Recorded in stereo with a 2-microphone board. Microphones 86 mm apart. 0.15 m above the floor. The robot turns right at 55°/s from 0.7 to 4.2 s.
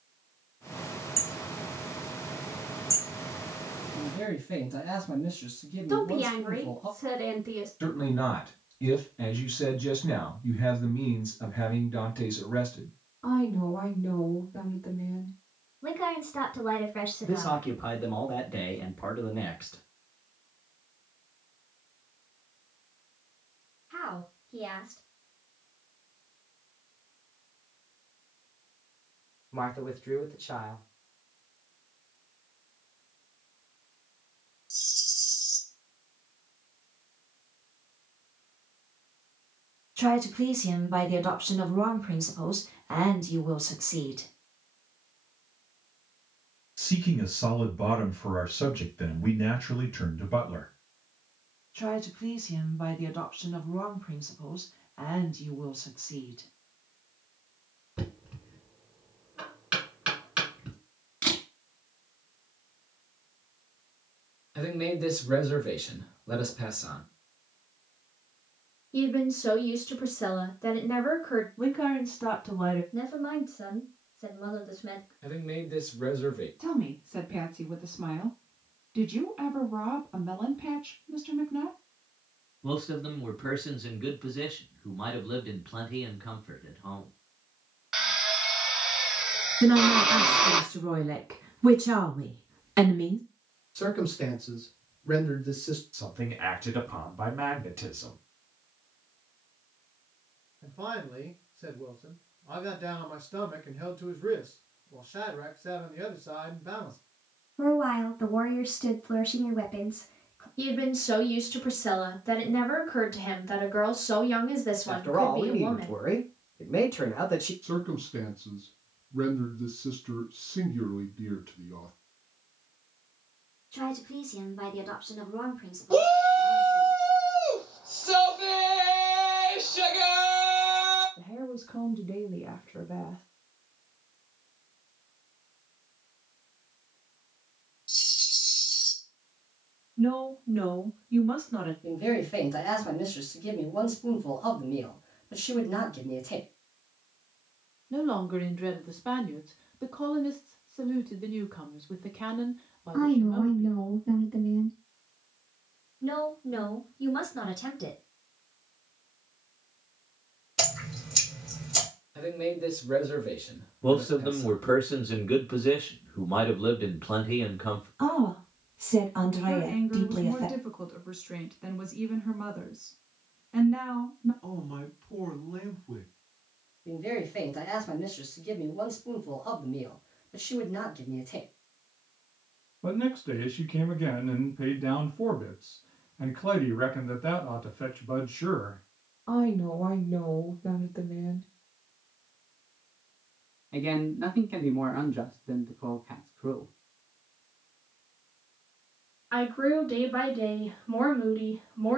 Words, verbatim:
Very faint. I asked my mistress to give me Don't one be angry, of... said Antheus. Certainly not, if, as you said just now, you have the means of having Dantes arrested. I know, I know, bounded the man. Blenkiron stopped to light a fresh cigar. This occupied them all that day and part of the next. How? He asked. Martha withdrew with the child. Try to please him by the adoption of wrong principles, and you will succeed. Seeking a solid bottom for our subject, then, we naturally turn to Butler. Try to please him by the adoption of wrong principles, and you will succeed. Having made this reservation, let us pass on. He had been so used to Priscilla that it never occurred. Blenkiron stopped to light a... Never mind, son, said Mother De Smet. Having made this reservation... Tell me, said Patsy with a smile, did you ever rob a melon patch, Mister McNutt? Most of them were persons in good position who might have lived in plenty and comfort at home. Then I might ask, Mister Roylake, which are we? Enemies? Circumstances rendered this system something acted upon by magnetism. And finally, said Wilson, I got down on my stomach and held to his wrist, while Shadrach sat on the other side and balanced. For a while, the warriors stood flourishing their weapons. He had been so used to Priscilla that it never occurred to him that a girl so young as this one After could all, be a woman. Worry. It may turn out that she... Circumstances rendered this sister singularly dear to the author. Try to please him by the adoption of wrong principles. Woo! Selfish sugar! The hair was combed daily after a bath. No, no, you must not have been very faint. I asked my mistress to give me one spoonful of the meal, but she would not give me a taste. No longer in dread of the Spaniards, the colonists saluted the newcomers with the cannon. By I know, I know, bounded the man. No, no, you must not attempt it. Having made this reservation... Most of them were persons in good position who might have lived in plenty and comfort. Ah, said Andrea, her anger deeply was more difficult of restraint than was even her mother's. And now... Oh, my poor Lampwick. Being very faint, I asked my mistress to give me one spoonful of the meal, but she would not give me a taste. But next day she came again and paid down four bits, and Clytie reckoned that that ought to fetch Bud sure. I know, I know, bounded the man. Again, nothing can be more unjust than to call cats cruel. I grew day by day more moody, more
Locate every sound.
1.2 s hammering: 5° right (ahead or behind), 1.0 m; by 3.1 s 40° left (ahead or behind), 1.0 m
4.0 s a man speaking: 30° left (ahead or behind), 2 m; by 6.9 s 15° left (ahead or behind), 2 m
5.9 s a woman speaking: 35° right (ahead or behind), 1.8 m
7.8 s a man speaking: 15° left (ahead or behind), 2 m
13.2 s a woman speaking: 25° left (ahead or behind), 1.9 m
15.8 s a woman speaking: 20° left (ahead or behind), 1.1 m
17.2 s a man speaking: 20° left (ahead or behind), 1.1 m
23.9 s a woman speaking: 5° right (ahead or behind), 1.5 m
29.5 s a man speaking: 25° left (ahead or behind), 1.9 m
34.7 s a rattle: 45° left (ahead or behind), 0.5 m
40.0 s a woman speaking: 35° right (ahead or behind), 1.1 m
46.8 s a man speaking: 20° left (ahead or behind), 2.0 m
51.7 s a woman speaking: 20° left (ahead or behind), 1.2 m
58.0 s knocking: 10° right (ahead or behind), 1.6 m
61.2 s a camera shutter: 15° left (ahead or behind), 2.5 m
64.5 s a man speaking: 5° right (ahead or behind), 1.8 m
68.9 s a woman speaking: 30° left (ahead or behind), 1.4 m
71.6 s a woman speaking: 10° left (ahead or behind), 1.3 m
72.9 s a woman speaking: 40° left (ahead or behind), 1.3 m
75.2 s a man speaking: 20° left (ahead or behind), 2 m
76.6 s a woman speaking: 10° right (ahead or behind), 1.0 m
82.6 s a man speaking: 5° left (ahead or behind), 1.5 m
87.9 s a drill: 5° right (ahead or behind), 0.5 m
89.6 s a woman speaking: 30° right (ahead or behind), 1.6 m
93.8 s a man speaking: 10° left (ahead or behind), 1.9 m
95.9 s a man speaking: 30° right (ahead or behind), 1.4 m
100.6 s a man speaking: 30° right (ahead or behind), 1.8 m
107.6 s a woman speaking: 20° left (ahead or behind), 1.4 m
110.6 s a woman speaking: 30° left (ahead or behind), 1.9 m
114.9 s a man speaking: 30° left (ahead or behind), 1.2 m
117.6 s a man speaking: 30° right (ahead or behind), 1.9 m
123.7 s a woman speaking: 15° left (ahead or behind), 1.8 m
125.9 s a shout: 15° right (ahead or behind), 1.8 m
131.2 s a woman speaking: 20° left (ahead or behind), 1.2 m
137.9 s a rattle: 65° left (ahead or behind), 1.2 m
140.0 s a woman speaking: 25° right (ahead or behind), 1.2 m
141.8 s a man speaking: 35° left (ahead or behind), 1.8 m
147.9 s a woman speaking: 15° right (ahead or behind), 1.0 m
152.9 s a woman speaking: 5° left (ahead or behind), 1.8 m
156.0 s a woman speaking: 45° left (ahead or behind), 1.7 m
160.6 s dripping: 5° left (ahead or behind), 2.0 m
162.2 s a man speaking: 20° right (ahead or behind), 1.7 m
163.8 s a man speaking: 20° left (ahead or behind), 1.2 m
168.0 s a woman speaking: 20° right (ahead or behind), 1.6 m
169.5 s a woman speaking: 5° right (ahead or behind), 1.1 m
174.4 s a man speaking: 10° left (ahead or behind), 2 m
176.8 s a man speaking: 25° left (ahead or behind), 2.0 m
182.8 s a man speaking: 20° left (ahead or behind), 1.3 m
189.3 s a woman speaking: 30° left (ahead or behind), 1.6 m
193.7 s a man speaking: 25° right (ahead or behind), 1.4 m
199.3 s a woman speaking: 20° left (ahead or behind), 2 m